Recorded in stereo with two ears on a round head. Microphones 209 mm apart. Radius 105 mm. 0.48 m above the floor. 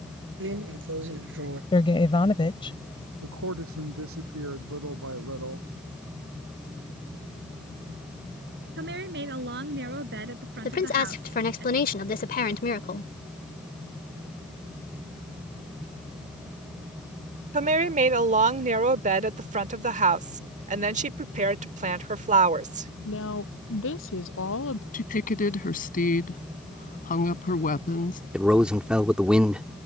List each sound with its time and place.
0.4 s a drawer: 55° right (ahead or behind)
1.7 s a woman speaking: 25° left (ahead or behind)
3.2 s a man speaking: 65° right (ahead or behind)
8.8 s a woman speaking: 45° right (ahead or behind)
10.7 s a woman speaking: 35° left (ahead or behind)
17.5 s a woman speaking: 30° right (ahead or behind)
23.1 s a woman speaking: 55° left (ahead or behind)
24.9 s a woman speaking: 40° left (ahead or behind)
28.3 s a man speaking: 5° right (ahead or behind)